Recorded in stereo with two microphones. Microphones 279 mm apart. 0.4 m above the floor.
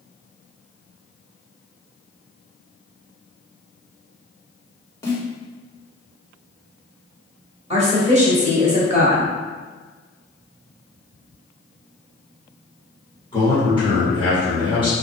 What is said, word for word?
Our sufficiency is of God. Go and return after an absence.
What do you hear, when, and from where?
5.0 s a snare drum: 10° left (ahead or behind), 1.4 m
7.7 s a woman speaking: 25° right (ahead or behind), 1.2 m
13.3 s a man speaking: 20° left (ahead or behind), 1.3 m